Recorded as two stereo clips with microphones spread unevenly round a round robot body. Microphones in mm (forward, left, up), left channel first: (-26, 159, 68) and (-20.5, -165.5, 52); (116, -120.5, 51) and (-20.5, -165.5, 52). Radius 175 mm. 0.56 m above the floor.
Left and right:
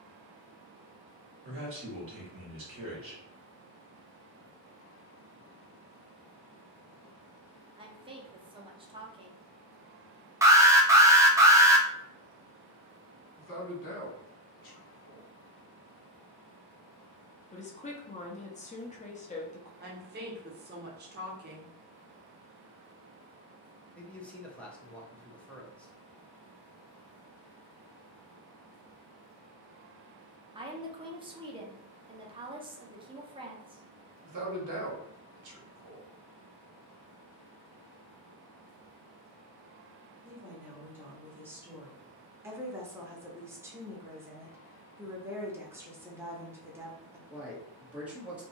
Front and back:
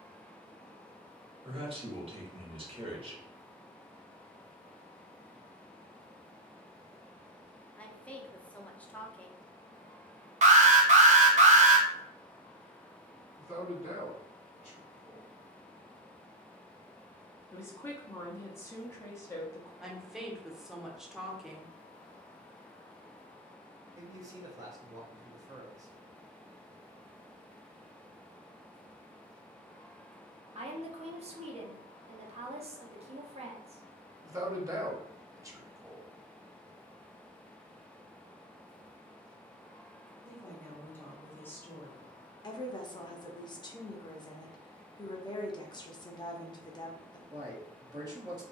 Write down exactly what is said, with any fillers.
Perhaps he will take me in his carriage. I'm fake with so much talking. Without a doubt. With his quick mind had soon traced out the... I'm faint with so much talking. Maybe you've seen the flask walking through the furrows. I am the Queen of Sweden, in the palace of the King of France. Without a doubt, answered Paul. Levi now went on with his story. Every vessel has at least two Negroes in it, who are very dexterous in diving to the depth. Why, Bertram, what's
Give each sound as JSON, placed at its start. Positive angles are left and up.
{"t": 1.4, "sound": "a man speaking", "azimuth_deg": -120, "distance_m": 1.5}
{"t": 7.8, "sound": "a woman speaking", "azimuth_deg": -50, "distance_m": 0.6}
{"t": 10.4, "sound": "an alarm", "azimuth_deg": -165, "distance_m": 0.6}
{"t": 13.4, "sound": "a man speaking", "azimuth_deg": 100, "distance_m": 1.5}
{"t": 17.5, "sound": "a woman speaking", "azimuth_deg": 55, "distance_m": 0.6}
{"t": 19.8, "sound": "a woman speaking", "azimuth_deg": -75, "distance_m": 0.8}
{"t": 23.9, "sound": "a man speaking", "azimuth_deg": 180, "distance_m": 0.7}
{"t": 30.6, "sound": "a woman speaking", "azimuth_deg": -155, "distance_m": 0.7}
{"t": 34.2, "sound": "a man speaking", "azimuth_deg": -95, "distance_m": 1.1}
{"t": 40.2, "sound": "a woman speaking", "azimuth_deg": -25, "distance_m": 0.9}
{"t": 42.4, "sound": "a woman speaking", "azimuth_deg": -15, "distance_m": 0.7}
{"t": 47.3, "sound": "a man speaking", "azimuth_deg": -165, "distance_m": 1.1}